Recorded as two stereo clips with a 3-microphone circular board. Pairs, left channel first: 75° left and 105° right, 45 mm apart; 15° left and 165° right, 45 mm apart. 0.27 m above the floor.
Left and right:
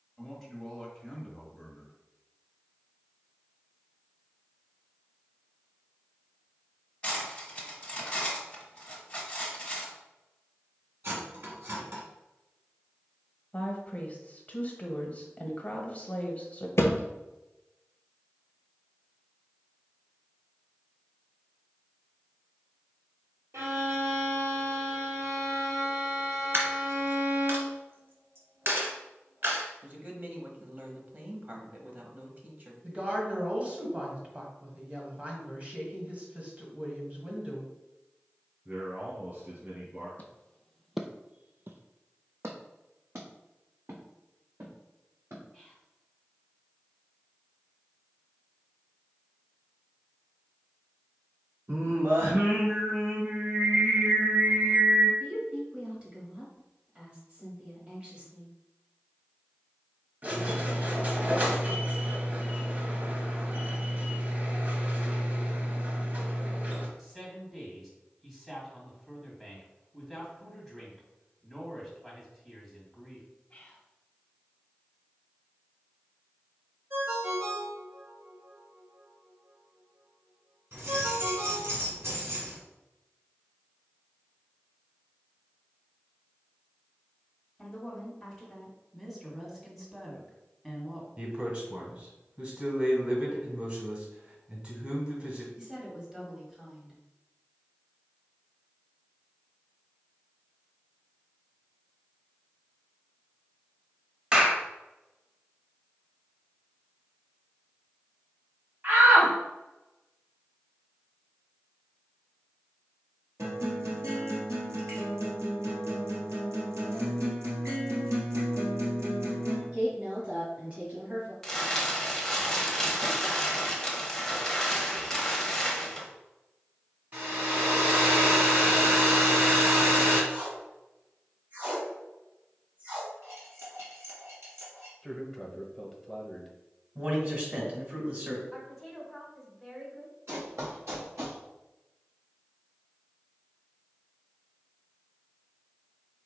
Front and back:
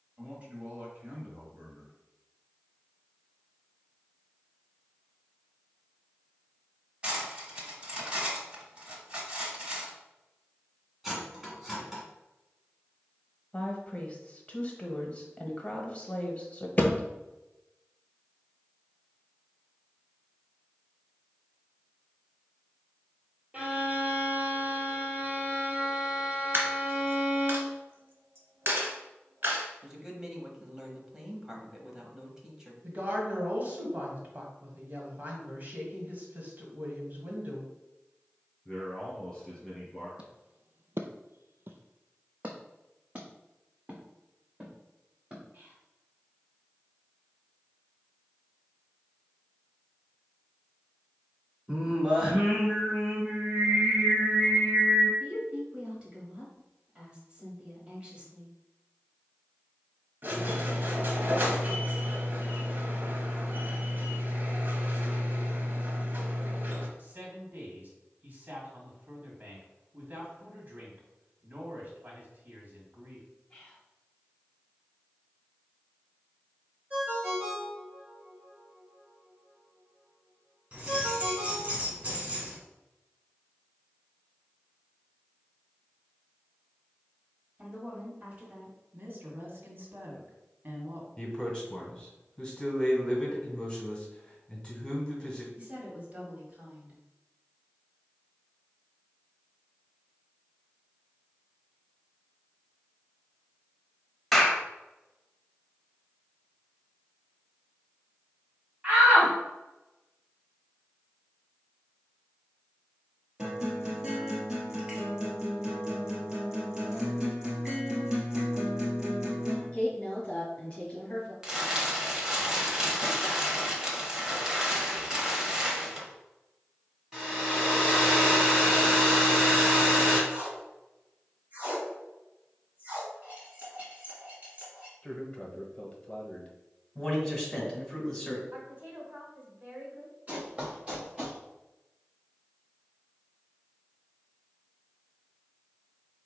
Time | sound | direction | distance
0.2 | a man speaking | 160° left | 1.5 m
7.0 | cutlery clinking | 135° left | 1.3 m
11.0 | cutlery clinking | 80° right | 1.4 m
13.5 | a woman speaking | 55° left | 1.0 m
16.8 | a thud | 70° left | 0.7 m
23.5 | a violin | 100° right | 1.7 m
26.5 | a dropped coin | 130° right | 1.5 m
29.8 | a man speaking | 100° right | 1.1 m
32.8 | a woman speaking | 150° right | 1.5 m
38.6 | a man speaking | 50° right | 2 m
40.2 | footsteps | 130° left | 0.8 m
45.5 | whispering | 175° left | 1.6 m
51.7 | singing | 85° right | 1.6 m
55.2 | a woman speaking | 130° right | 1.7 m
60.2 | a squeak | 145° right | 0.9 m
67.0 | a man speaking | 170° left | 1.8 m
73.5 | whispering | 75° left | 0.9 m
76.9 | a ringtone | 105° right | 2 m
80.7 | keys jangling | 105° right | 1.9 m
87.6 | a woman speaking | 165° left | 1.8 m
88.9 | a woman speaking | 165° left | 1.6 m
91.2 | a man speaking | 55° right | 1.9 m
95.5 | a woman speaking | 170° right | 1.5 m
104.3 | a clap | 65° right | 0.8 m
108.8 | a shout | 120° right | 1.4 m
113.4 | a guitar | 90° right | 1.6 m
119.7 | a woman speaking | 60° right | 2.0 m
121.4 | crumpling | 140° left | 1.0 m
127.1 | a hair dryer | 85° right | 2.5 m
130.3 | tape being pulled | 140° right | 2.0 m
133.2 | cutlery clinking | 110° right | 2.5 m
135.0 | a man speaking | 10° right | 1.1 m
136.9 | a man speaking | 65° right | 1.8 m
138.5 | a woman speaking | 160° left | 1.9 m
140.3 | running footsteps | 105° right | 2.5 m